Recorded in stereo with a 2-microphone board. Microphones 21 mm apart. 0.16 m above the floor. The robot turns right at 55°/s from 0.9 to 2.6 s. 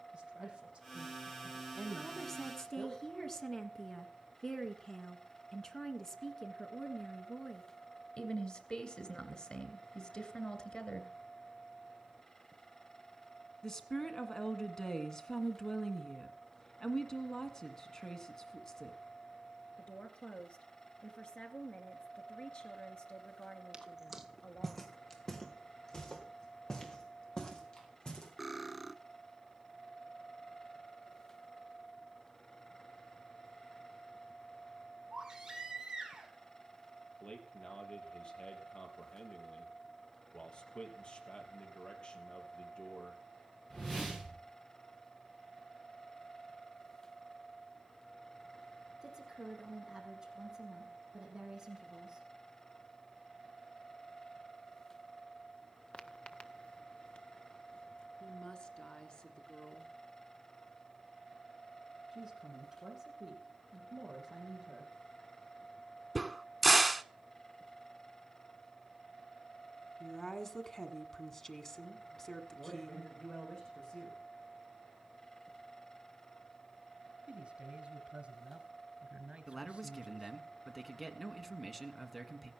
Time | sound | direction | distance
0.1 | a woman speaking | 40° right (ahead or behind) | 7 m
1.9 | a woman speaking | 10° left | 2.0 m
8.2 | a woman speaking | 45° left (ahead or behind) | 2.5 m
13.6 | a woman speaking | 30° left (ahead or behind) | 1.6 m
19.8 | a woman speaking | 60° left (ahead or behind) | 2 m
23.7 | footsteps | 25° right (ahead or behind) | 1.4 m
28.4 | cutlery clinking | centre (ahead or behind) | 0.8 m
35.1 | a baby crying | 15° right (ahead or behind) | 4 m
37.2 | a man speaking | 55° left (ahead or behind) | 3.5 m
43.7 | a whoosh | 25° left (ahead or behind) | 6 m
49.0 | a woman speaking | 20° right (ahead or behind) | 6.5 m
55.9 | footsteps | 55° left (ahead or behind) | 1.0 m
58.2 | a woman speaking | 50° left (ahead or behind) | 2 m
62.1 | a woman speaking | centre (ahead or behind) | 7 m
66.2 | a crack | centre (ahead or behind) | 0.8 m
70.0 | a woman speaking | 20° left (ahead or behind) | 1.4 m
72.5 | a man speaking | 45° left (ahead or behind) | 9 m
77.3 | a man speaking | 55° right (ahead or behind) | 2 m
79.5 | a man speaking | 10° left (ahead or behind) | 1.7 m